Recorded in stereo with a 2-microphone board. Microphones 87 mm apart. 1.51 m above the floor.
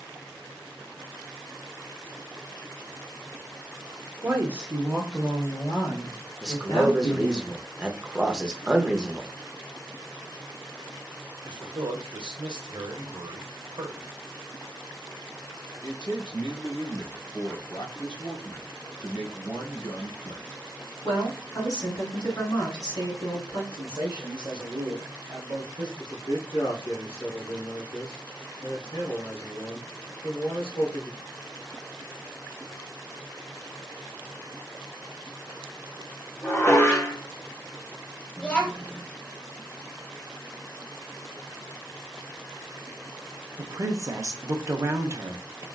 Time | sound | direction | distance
4.2 | a woman speaking | 35° right (ahead or behind) | 1.0 m
6.4 | a man speaking | 10° right (ahead or behind) | 0.6 m
11.4 | a man speaking | 70° right (ahead or behind) | 0.8 m
15.8 | a man speaking | 65° left (ahead or behind) | 1.2 m
21.0 | a woman speaking | 70° left (ahead or behind) | 1.6 m
23.7 | a man speaking | 45° right (ahead or behind) | 0.7 m
26.0 | a man speaking | 65° left (ahead or behind) | 0.9 m
36.4 | dishes clattering | 30° left (ahead or behind) | 0.6 m
38.4 | a child speaking | 15° left (ahead or behind) | 0.6 m
43.6 | a woman speaking | 35° right (ahead or behind) | 0.5 m